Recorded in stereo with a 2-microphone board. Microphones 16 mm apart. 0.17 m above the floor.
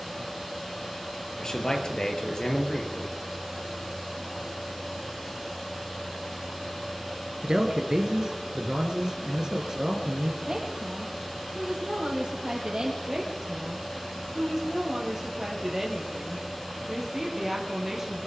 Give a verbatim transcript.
We should like today to examine briefly the delicate vases, the bronzes, and the silks are all from me. Exhale, who was no longer surprised at any Drakestown, who was no longer surprised at anything, received the acclamation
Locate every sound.
1.4 s a man speaking: 35° left (ahead or behind), 3 m
7.4 s a man speaking: 40° right (ahead or behind), 3 m
10.4 s a woman speaking: 45° right (ahead or behind), 6.5 m
13.0 s a woman speaking: 15° right (ahead or behind), 4.5 m